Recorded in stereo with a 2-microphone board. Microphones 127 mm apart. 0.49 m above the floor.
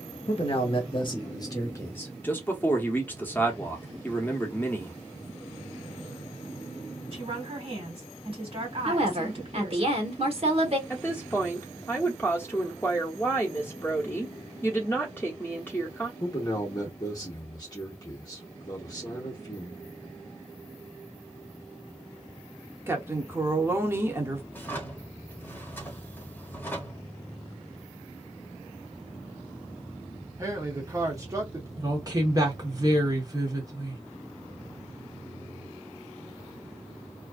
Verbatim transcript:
Pimpernel met Bessie on the staircase. Just before he reached the sidewalk, he remembered Minnie. She wrung her hands, and his dark eyes However, at the end, Marcella Ba- At this point, I would pause to inquire why, Miss Brodie, you did not take me into your con- Pimpernel met Bessie on the staircase, without a sign of feeling. Captain Corleone and her... Apparently the car had struck the... It all came back very vividly.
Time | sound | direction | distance
0.3 | a man speaking | 50° left (ahead or behind) | 1.0 m
2.2 | a man speaking | 15° left (ahead or behind) | 0.8 m
7.1 | a woman speaking | 50° right (ahead or behind) | 1.9 m
8.8 | a woman speaking | 50° right (ahead or behind) | 1.0 m
10.9 | a woman speaking | 15° left (ahead or behind) | 0.8 m
16.2 | a man speaking | 30° left (ahead or behind) | 0.8 m
22.9 | a woman speaking | 20° right (ahead or behind) | 0.9 m
24.5 | a drawer | 15° left (ahead or behind) | 1.1 m
30.4 | a man speaking | 25° right (ahead or behind) | 0.8 m
31.8 | a woman speaking | 30° right (ahead or behind) | 1.4 m